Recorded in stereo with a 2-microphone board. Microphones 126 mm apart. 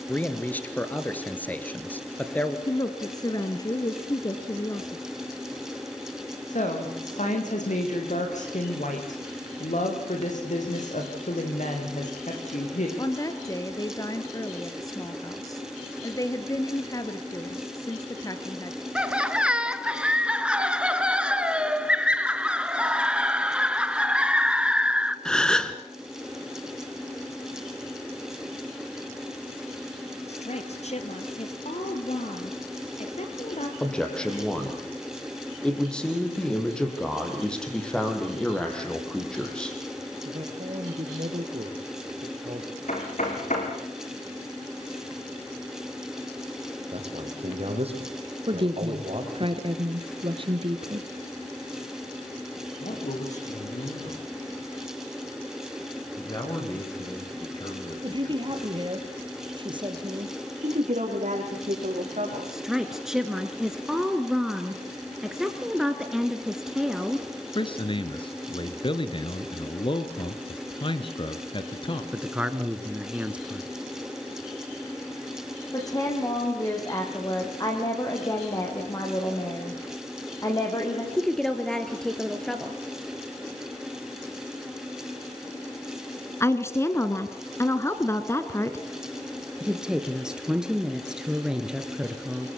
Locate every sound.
0.1 s a man speaking: 15° left (ahead or behind), 2 m
2.7 s a woman speaking: 30° left (ahead or behind), 1.4 m
6.5 s a woman speaking: 75° left (ahead or behind), 7 m
13.0 s a woman speaking: 25° left (ahead or behind), 1.8 m
18.9 s laughter: 10° right (ahead or behind), 1.4 m
25.2 s a gasp: 5° left (ahead or behind), 1.5 m
30.3 s a woman speaking: 60° left (ahead or behind), 2.5 m
33.8 s a man speaking: 5° left (ahead or behind), 5 m
40.2 s a man speaking: 50° right (ahead or behind), 3.5 m
42.9 s knocking: 70° left (ahead or behind), 5.5 m
46.9 s a man speaking: 50° right (ahead or behind), 5.5 m
48.5 s a woman speaking: 45° right (ahead or behind), 1.9 m
52.8 s a man speaking: 65° left (ahead or behind), 8 m
56.2 s a man speaking: 30° left (ahead or behind), 5.5 m
58.0 s a man speaking: 40° right (ahead or behind), 4 m
60.6 s a woman speaking: 70° right (ahead or behind), 5.5 m
62.5 s a woman speaking: 5° right (ahead or behind), 1.4 m
67.5 s a man speaking: 40° left (ahead or behind), 1.5 m
72.1 s a man speaking: 10° right (ahead or behind), 1.1 m
75.7 s a woman speaking: 30° left (ahead or behind), 5.5 m
81.2 s a woman speaking: 5° left (ahead or behind), 2 m
86.4 s a woman speaking: 20° left (ahead or behind), 1.3 m
89.6 s a woman speaking: 5° right (ahead or behind), 2.5 m